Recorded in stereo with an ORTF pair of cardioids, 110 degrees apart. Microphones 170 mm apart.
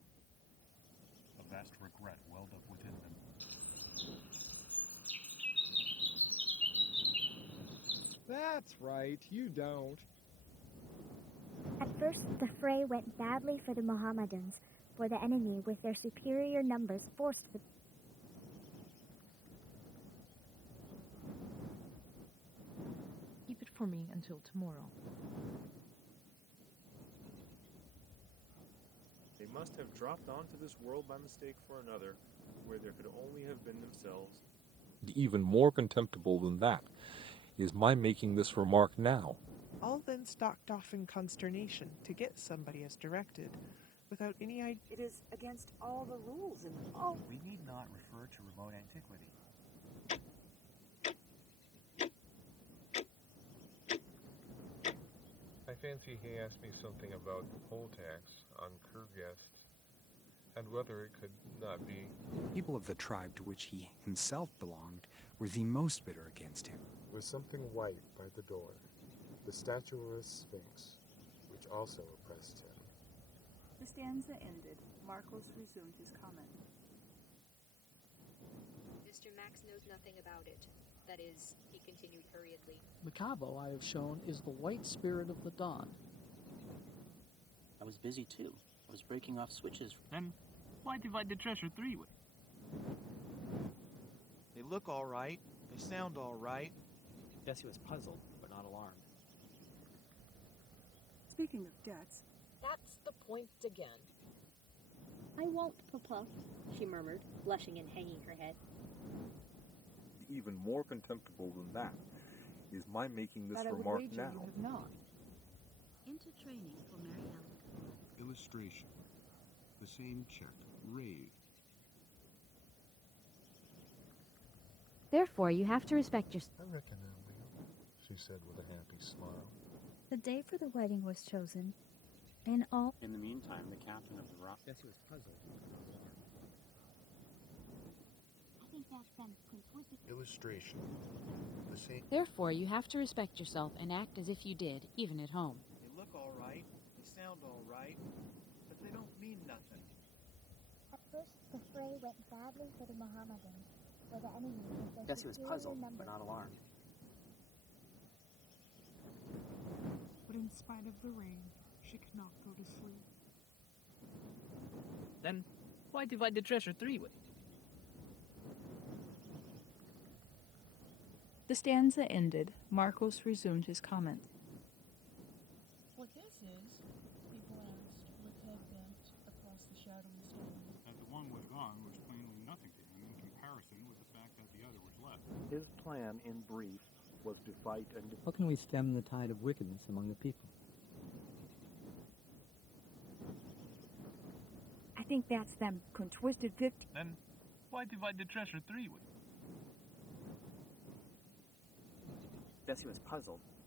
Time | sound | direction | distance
1.4 | a man speaking | 60° left | ?
3.4 | a bird | 5° left | ?
8.3 | a woman speaking | 50° left | ?
11.8 | a woman speaking | 10° right | ?
23.5 | a woman speaking | 5° right | ?
29.4 | a man speaking | 65° right | ?
35.0 | a man speaking | 30° right | ?
39.8 | a woman speaking | 50° left | ?
44.9 | a woman speaking | 15° right | ?
47.3 | a man speaking | 15° right | ?
50.1 | ticking | 45° left | ?
55.7 | a man speaking | 10° right | ?
62.5 | a man speaking | straight ahead | ?
67.1 | a man speaking | 25° left | ?
73.8 | a woman speaking | 15° right | ?
79.0 | a woman speaking | 55° left | ?
83.0 | a man speaking | 30° left | ?
87.8 | a man speaking | 35° right | ?
90.1 | a man speaking | 10° right | ?
94.5 | a man speaking | 5° left | ?
97.5 | a man speaking | 50° left | ?
101.3 | a woman speaking | 15° right | ?
102.6 | a woman speaking | 30° left | ?
105.4 | a woman speaking | 50° right | ?
110.2 | a man speaking | 15° left | ?
113.5 | a woman speaking | 50° right | ?
116.1 | a woman speaking | 5° right | ?
118.2 | a man speaking | 40° left | ?
125.1 | a woman speaking | straight ahead | ?
126.6 | a man speaking | 25° left | ?
130.1 | a woman speaking | 60° left | ?
133.0 | a man speaking | 30° left | ?
134.7 | a man speaking | 60° left | ?
138.6 | a woman speaking | 30° right | ?
140.1 | a man speaking | 50° left | ?
142.1 | a woman speaking | 30° left | ?
145.8 | a man speaking | 55° left | ?
150.9 | a woman speaking | 25° right | ?
155.1 | a man speaking | 20° left | ?
160.3 | a woman speaking | 45° left | ?
165.2 | a man speaking | 70° left | ?
171.5 | a woman speaking | 50° left | ?
176.0 | a woman speaking | 35° right | ?
180.8 | a man speaking | 50° left | ?
185.5 | a man speaking | 10° left | ?
188.3 | a man speaking | 35° left | ?
195.0 | a woman speaking | 15° right | ?
196.9 | a man speaking | 10° right | ?
202.7 | a man speaking | 15° left | ?